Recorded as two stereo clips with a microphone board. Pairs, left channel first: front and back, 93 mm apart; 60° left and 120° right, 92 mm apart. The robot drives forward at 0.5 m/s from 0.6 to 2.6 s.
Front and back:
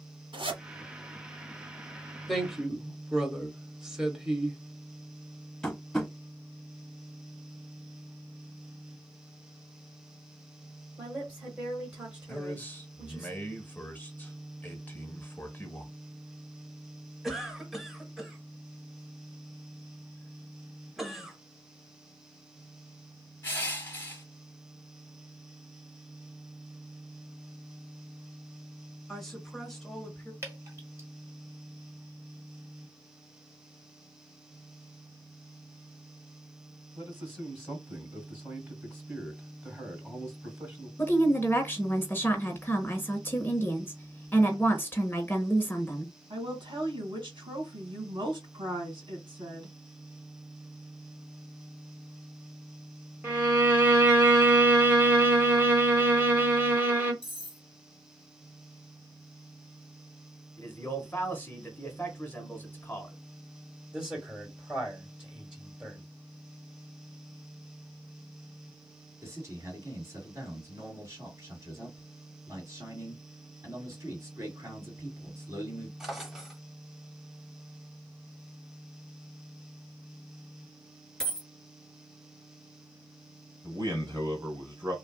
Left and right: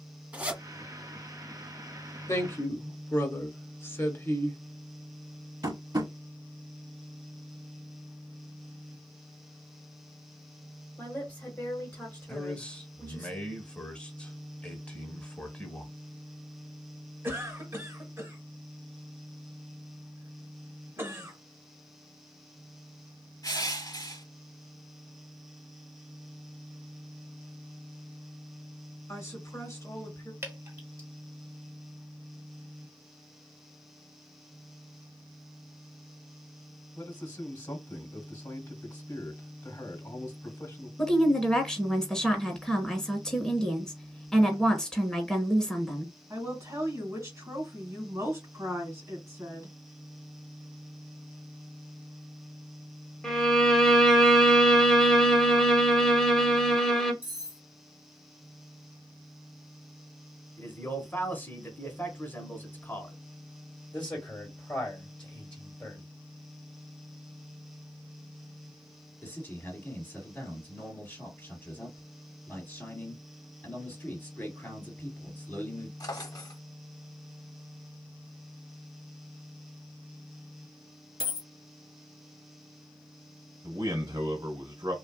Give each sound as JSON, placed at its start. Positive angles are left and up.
{"t": 0.3, "sound": "a zipper", "azimuth_deg": 165, "distance_m": 1.1}
{"t": 2.3, "sound": "a woman speaking", "azimuth_deg": 85, "distance_m": 1.1}
{"t": 5.6, "sound": "tapping", "azimuth_deg": -85, "distance_m": 0.7}
{"t": 11.0, "sound": "a woman speaking", "azimuth_deg": 120, "distance_m": 1.6}
{"t": 12.3, "sound": "a man speaking", "azimuth_deg": 15, "distance_m": 0.8}
{"t": 17.2, "sound": "a cough", "azimuth_deg": -95, "distance_m": 0.9}
{"t": 23.4, "sound": "crushing", "azimuth_deg": 60, "distance_m": 1.3}
{"t": 29.1, "sound": "a woman speaking", "azimuth_deg": 85, "distance_m": 1.6}
{"t": 30.4, "sound": "dripping", "azimuth_deg": -150, "distance_m": 1.3}
{"t": 37.0, "sound": "a man speaking", "azimuth_deg": 115, "distance_m": 1.6}
{"t": 41.0, "sound": "a woman speaking", "azimuth_deg": -5, "distance_m": 1.0}
{"t": 46.3, "sound": "a woman speaking", "azimuth_deg": -175, "distance_m": 2.0}
{"t": 53.2, "sound": "a violin", "azimuth_deg": 135, "distance_m": 0.9}
{"t": 57.2, "sound": "cutlery clinking", "azimuth_deg": 170, "distance_m": 1.4}
{"t": 60.6, "sound": "a man speaking", "azimuth_deg": 35, "distance_m": 1.1}
{"t": 63.9, "sound": "a man speaking", "azimuth_deg": 115, "distance_m": 1.5}
{"t": 69.2, "sound": "a man speaking", "azimuth_deg": 130, "distance_m": 2.5}
{"t": 76.0, "sound": "a drawer", "azimuth_deg": 95, "distance_m": 0.9}
{"t": 81.2, "sound": "a dropped coin", "azimuth_deg": 80, "distance_m": 0.8}
{"t": 83.6, "sound": "a man speaking", "azimuth_deg": -150, "distance_m": 1.4}